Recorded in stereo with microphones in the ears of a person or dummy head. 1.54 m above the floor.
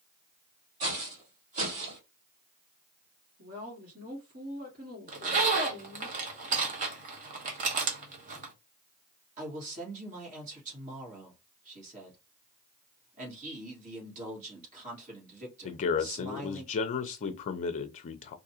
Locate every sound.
0.8 s footsteps: 45° right (ahead or behind), 2.5 m; by 2.0 s 35° right (ahead or behind), 3 m
3.4 s a woman speaking: 50° right (ahead or behind), 1.9 m
5.1 s a zipper: 45° right (ahead or behind), 0.9 m
9.4 s a man speaking: 45° right (ahead or behind), 2 m
15.6 s a man speaking: 40° left (ahead or behind), 0.5 m